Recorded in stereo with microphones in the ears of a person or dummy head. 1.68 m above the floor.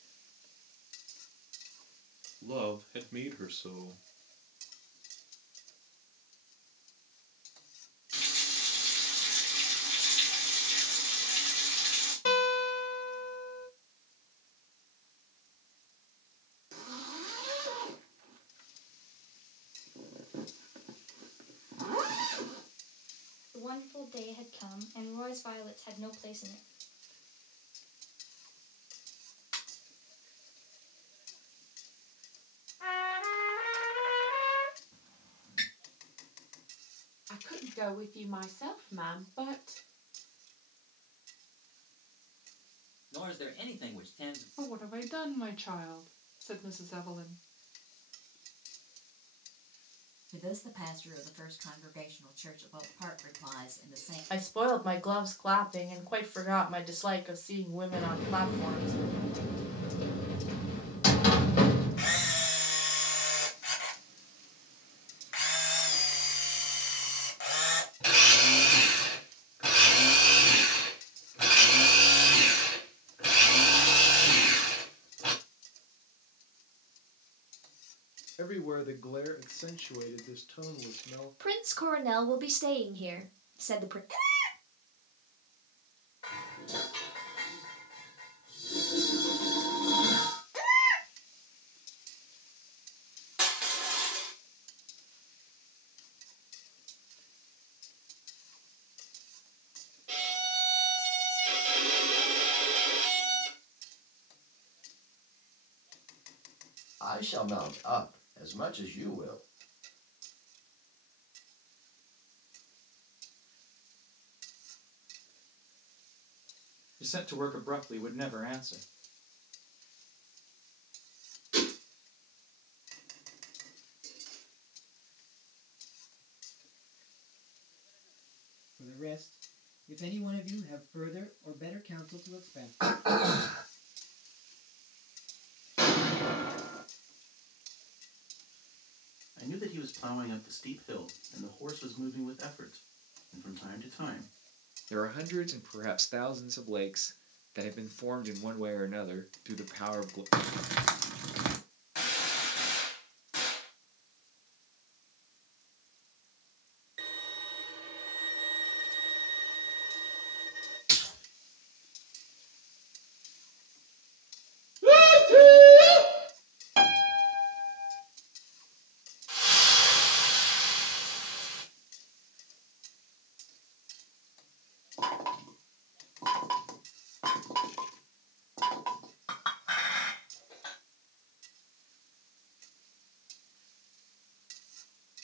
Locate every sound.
2.4 s a man speaking: 55° right (ahead or behind), 0.6 m
8.1 s a running tap: 40° left (ahead or behind), 1.4 m
12.2 s a guitar: 50° left (ahead or behind), 1.1 m
16.7 s a zipper: 40° right (ahead or behind), 0.5 m
23.5 s a woman speaking: 20° left (ahead or behind), 1.1 m
29.5 s a ringtone: 20° left (ahead or behind), 1.5 m
32.8 s a trumpet: 50° left (ahead or behind), 1.0 m
34.9 s a squeak: 25° left (ahead or behind), 1.6 m
37.3 s a woman speaking: 20° left (ahead or behind), 1.2 m
43.1 s a man speaking: 30° left (ahead or behind), 1.2 m
44.6 s a woman speaking: 10° left (ahead or behind), 0.9 m
50.3 s a woman speaking: 15° right (ahead or behind), 1.6 m
54.3 s a woman speaking: 5° left (ahead or behind), 1.0 m
57.9 s a sliding door: 45° left (ahead or behind), 1.0 m
62.0 s a camera shutter: 65° left (ahead or behind), 0.9 m
68.0 s a blender: 5° left (ahead or behind), 1.4 m
78.4 s a man speaking: 45° left (ahead or behind), 0.6 m
81.4 s a woman speaking: 60° right (ahead or behind), 0.8 m
84.1 s a baby crying: 50° right (ahead or behind), 1.4 m
86.2 s dishes clattering: 30° left (ahead or behind), 1.4 m
90.5 s a baby crying: centre (ahead or behind), 1.0 m
93.4 s crushing: 5° right (ahead or behind), 1.0 m
100.1 s a violin: 40° right (ahead or behind), 1.0 m
107.0 s a man speaking: 25° left (ahead or behind), 1.4 m
117.0 s a man speaking: 5° right (ahead or behind), 0.9 m
121.5 s a whoosh: 55° right (ahead or behind), 1.1 m
128.8 s a man speaking: 45° left (ahead or behind), 1.6 m
132.8 s throat clearing: 25° right (ahead or behind), 1.1 m
135.8 s an explosion: 20° left (ahead or behind), 1.0 m
139.4 s a man speaking: 20° left (ahead or behind), 1.2 m
144.9 s a man speaking: 65° right (ahead or behind), 0.5 m
150.3 s a crack: 70° right (ahead or behind), 0.5 m
151.9 s a gunshot: 55° left (ahead or behind), 1.2 m
157.0 s a violin: 70° right (ahead or behind), 0.7 m
160.9 s a splash: 20° right (ahead or behind), 0.8 m
164.8 s a scream: 50° right (ahead or behind), 0.7 m
166.8 s a piano: 45° right (ahead or behind), 0.7 m
169.3 s a splash: centre (ahead or behind), 1.4 m
175.0 s knocking: 20° right (ahead or behind), 0.6 m
179.3 s a clink: 25° left (ahead or behind), 1.2 m